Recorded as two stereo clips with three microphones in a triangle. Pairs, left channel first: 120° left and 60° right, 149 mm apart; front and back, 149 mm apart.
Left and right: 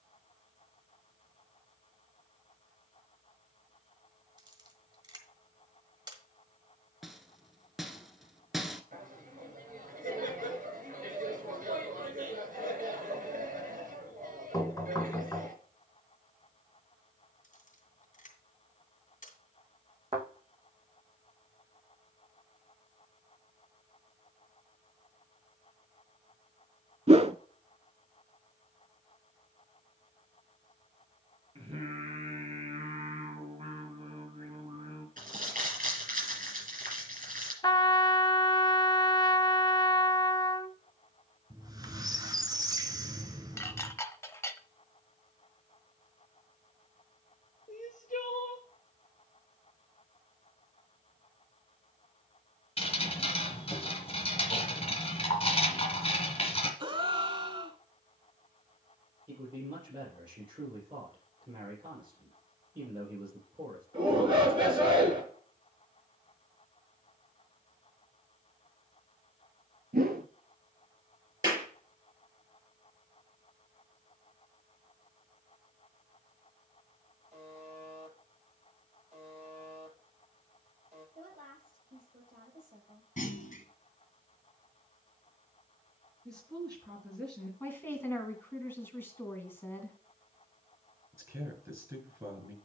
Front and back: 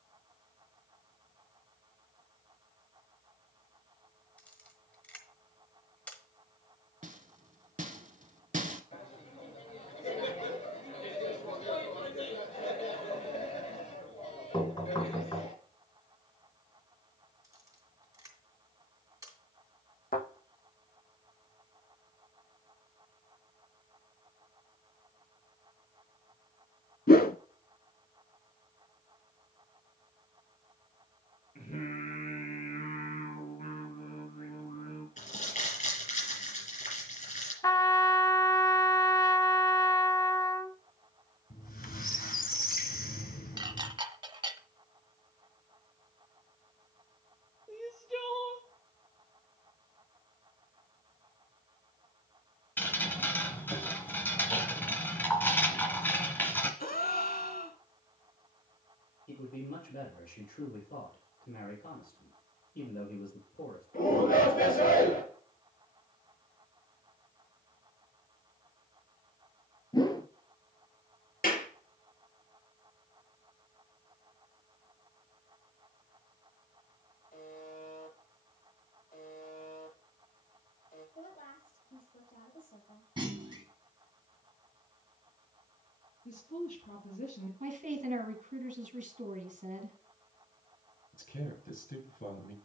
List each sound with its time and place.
4.4 s a camera shutter: 75° right, 1.4 m
7.0 s a rattle: 150° right, 0.9 m
8.9 s laughter: 35° right, 4 m
14.5 s knocking: 55° left, 2 m
17.4 s a camera shutter: 120° left, 2.5 m
20.1 s a thud: 10° right, 4 m
27.1 s a whoosh: 10° right, 0.5 m
31.6 s singing: 15° right, 3 m
35.2 s crumpling: 35° right, 5 m
37.6 s a trumpet: 60° left, 0.5 m
41.5 s a squeak: 5° left, 1.0 m
43.6 s dishes clattering: 175° left, 0.7 m
47.7 s crying: 90° left, 1.1 m
52.8 s dripping: 75° left, 2 m
56.8 s a gasp: 5° right, 0.8 m
59.3 s a man speaking: straight ahead, 5 m
63.9 s a shout: 5° right, 5 m
69.9 s a whoosh: 60° right, 0.8 m
71.4 s a clap: straight ahead, 5.5 m
77.3 s a buzzer: 15° right, 5.5 m
81.2 s a woman speaking: 25° right, 6 m
83.2 s a clunk: 130° left, 2 m
86.2 s a woman speaking: 5° left, 3 m
87.6 s a woman speaking: 165° right, 2 m
91.1 s a man speaking: 5° left, 5 m